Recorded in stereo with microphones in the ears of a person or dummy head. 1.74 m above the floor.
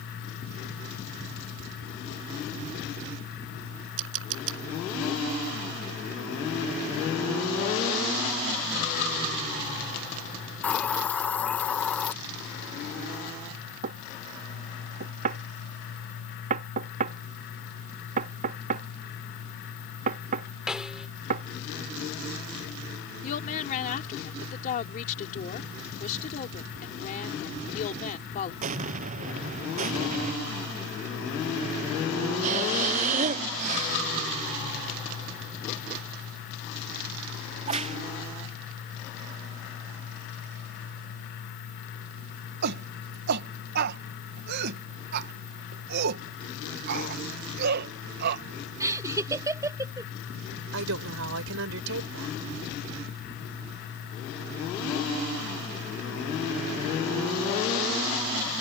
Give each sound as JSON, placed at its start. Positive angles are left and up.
{"t": 4.0, "sound": "a camera shutter", "side_deg": -75}
{"t": 10.6, "sound": "a hiss", "side_deg": 5}
{"t": 13.8, "sound": "knocking", "side_deg": -45}
{"t": 20.7, "sound": "a snare drum", "side_deg": -5}
{"t": 23.2, "sound": "a woman speaking", "side_deg": 45}
{"t": 28.6, "sound": "an explosion", "side_deg": -40}
{"t": 32.4, "sound": "breathing", "side_deg": -40}
{"t": 37.5, "sound": "a crack", "side_deg": -40}
{"t": 42.6, "sound": "a shout", "side_deg": -55}
{"t": 48.8, "sound": "laughter", "side_deg": -15}
{"t": 50.7, "sound": "a woman speaking", "side_deg": -80}